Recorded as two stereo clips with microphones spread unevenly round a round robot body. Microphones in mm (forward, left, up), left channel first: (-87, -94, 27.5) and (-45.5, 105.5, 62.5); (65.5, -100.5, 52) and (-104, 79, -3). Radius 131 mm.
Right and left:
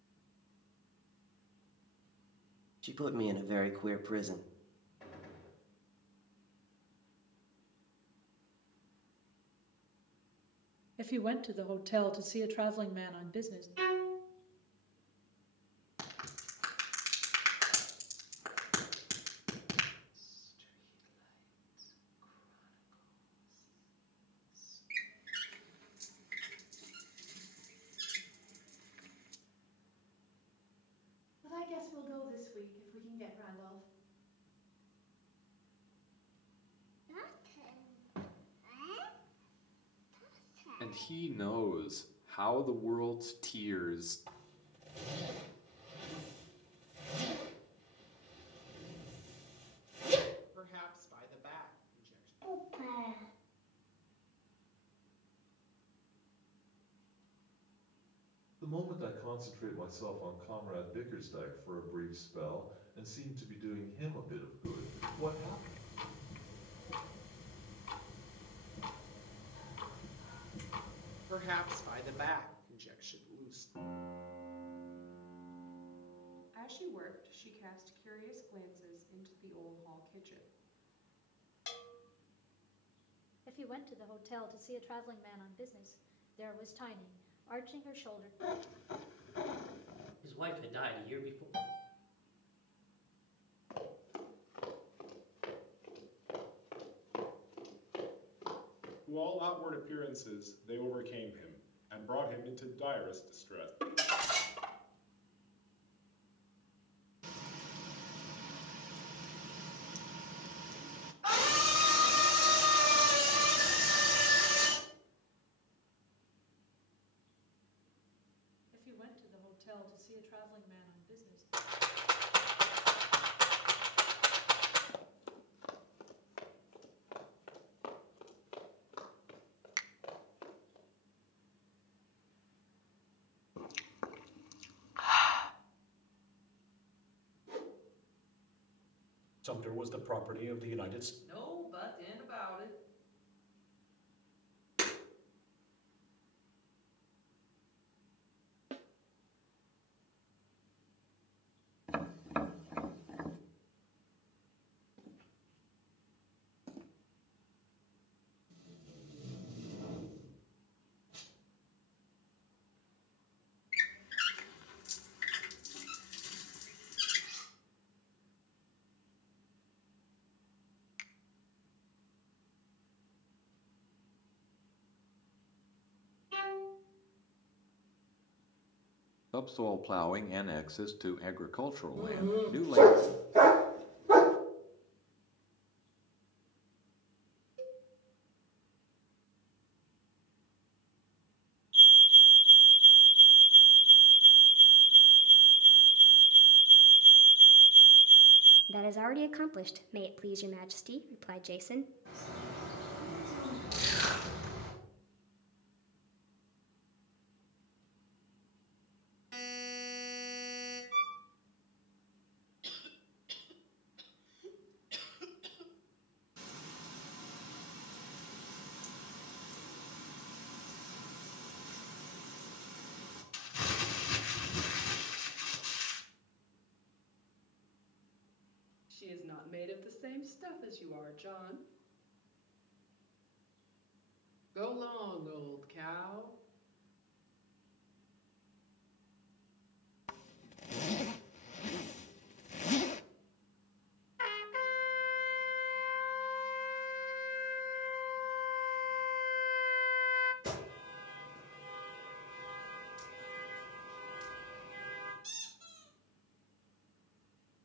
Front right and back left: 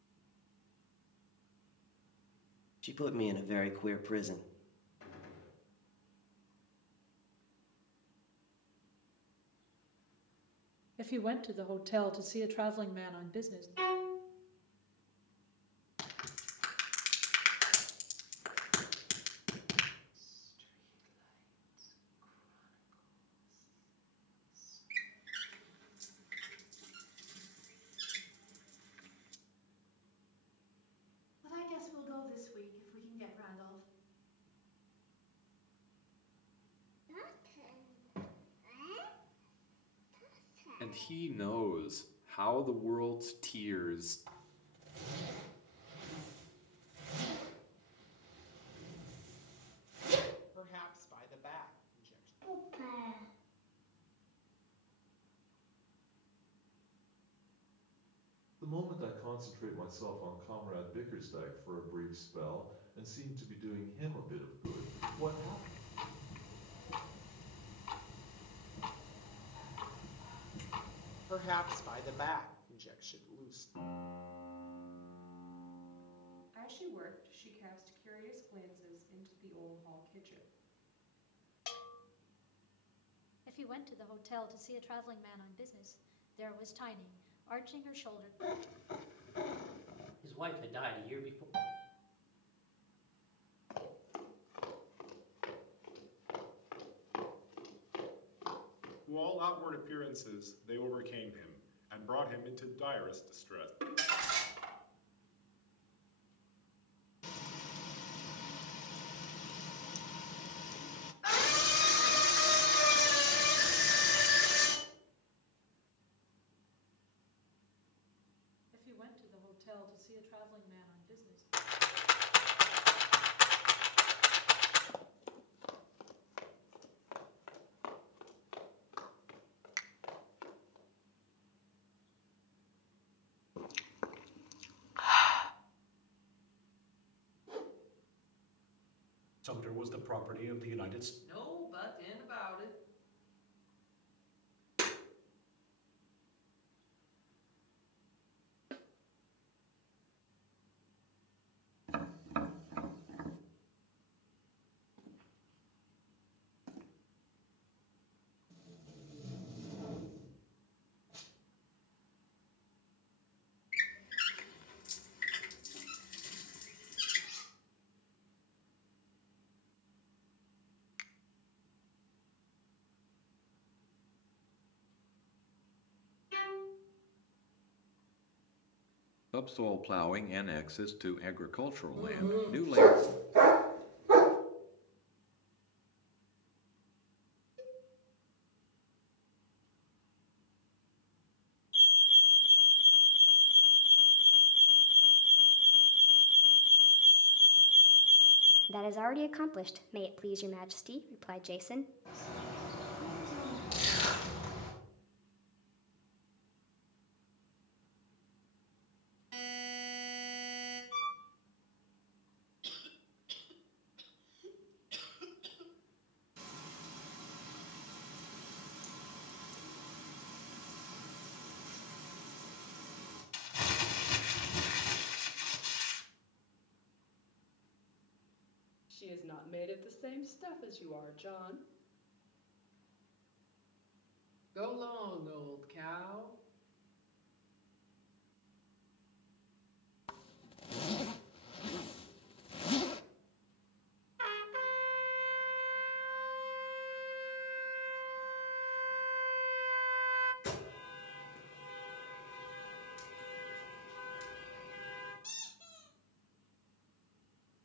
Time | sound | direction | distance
2.8 | a man speaking | 10° left | 1.0 m
5.0 | a gunshot | 15° right | 4 m
11.0 | a woman speaking | 120° left | 1.5 m
13.8 | a violin | 45° left | 4 m
16.0 | a crack | straight ahead | 1.6 m
20.1 | whispering | 105° left | 6.5 m
24.9 | a squeak | 120° left | 1.0 m
31.4 | a woman speaking | 10° right | 8 m
37.1 | a child speaking | 80° left | 1.0 m
40.8 | a man speaking | 90° right | 1.0 m
44.3 | a zipper | 135° left | 5 m
50.5 | a woman speaking | 20° left | 2.5 m
52.4 | a child speaking | 135° left | 2.5 m
58.6 | a man speaking | 105° left | 4 m
64.7 | ticking | 70° right | 1.5 m
71.3 | a woman speaking | 35° left | 1.6 m
73.8 | a piano | 20° right | 3.5 m
76.5 | a woman speaking | 110° left | 7.5 m
81.7 | a bell | 60° right | 1.6 m
83.5 | a woman speaking | 25° right | 1.3 m
88.4 | a cat meowing | 95° right | 1.0 m
90.2 | a man speaking | 65° left | 3.5 m
91.5 | a piano | 100° left | 3 m
93.7 | running footsteps | 60° right | 1.9 m
99.1 | a man speaking | 50° right | 2 m
103.8 | crumpling | 135° left | 5.5 m
107.2 | frying | 15° left | 0.7 m
111.2 | a scream | 10° left | 6.5 m
118.7 | a woman speaking | 90° left | 4.5 m
121.5 | a rattle | 5° left | 0.8 m
124.9 | running footsteps | 95° right | 0.6 m
129.8 | a finger snap | 150° left | 0.5 m
133.6 | a pop | 80° right | 0.6 m
137.5 | a whoosh | 90° left | 1.6 m
139.4 | a man speaking | 140° left | 3 m
141.2 | a woman speaking | 10° right | 6.5 m
144.8 | breaking glass | 75° left | 5.5 m
148.7 | a snare drum | 135° left | 0.6 m
151.9 | tapping | 165° left | 1.1 m
155.0 | footsteps | 115° left | 3 m
158.5 | tape being pulled | 60° left | 2.5 m
163.7 | a squeak | 105° right | 0.6 m
167.2 | cutlery clinking | 20° left | 8 m
171.0 | a finger snap | 90° right | 0.6 m
176.3 | a violin | 10° left | 4.5 m
179.3 | a man speaking | 80° right | 0.7 m
182.0 | a dog barking | 130° left | 3 m
187.6 | a cowbell | 80° left | 1.1 m
191.7 | a fire alarm | 35° left | 3.5 m
198.7 | a woman speaking | 65° left | 0.7 m
202.1 | a bird | 30° left | 7 m
203.7 | crushing | 25° left | 5.5 m
209.3 | a buzzer | 120° left | 4 m
210.9 | a violin | 20° left | 5 m
212.6 | a cough | 105° left | 6 m
216.4 | frying | 85° left | 4 m
223.3 | crumpling | 60° right | 1.3 m
228.9 | a woman speaking | 30° left | 2 m
234.6 | a woman speaking | 105° left | 2.5 m
240.1 | a zipper | 120° right | 0.6 m
244.2 | a trumpet | 155° right | 1.0 m
250.4 | an alarm | 5° left | 6 m
255.2 | a squeak | 35° left | 2.5 m